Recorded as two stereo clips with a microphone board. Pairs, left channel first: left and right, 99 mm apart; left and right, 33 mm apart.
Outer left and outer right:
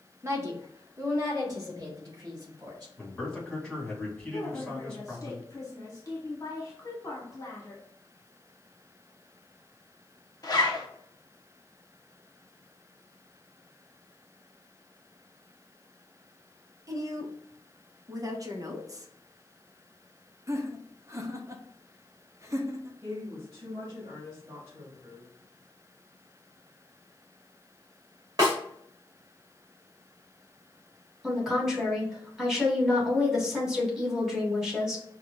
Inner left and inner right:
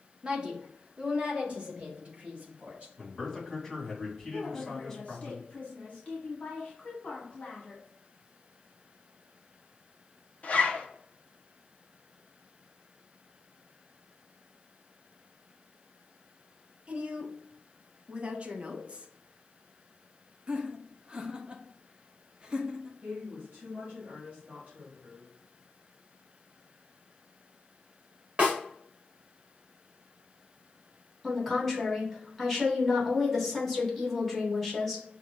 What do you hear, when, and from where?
0.2 s a woman speaking: 25° right (ahead or behind), 1.1 m; by 2.9 s 40° right (ahead or behind), 2.5 m
3.0 s a man speaking: 5° left (ahead or behind), 1.8 m
4.3 s a woman speaking: 35° left (ahead or behind), 1.2 m
10.4 s a zipper: 40° left (ahead or behind), 1.1 m
16.9 s a woman speaking: 35° right (ahead or behind), 0.8 m
20.5 s laughter: 30° right (ahead or behind), 0.6 m
23.0 s a woman speaking: 40° right (ahead or behind), 2 m
28.4 s a snare drum: 35° right (ahead or behind), 2.0 m
31.2 s a woman speaking: 5° right (ahead or behind), 1.7 m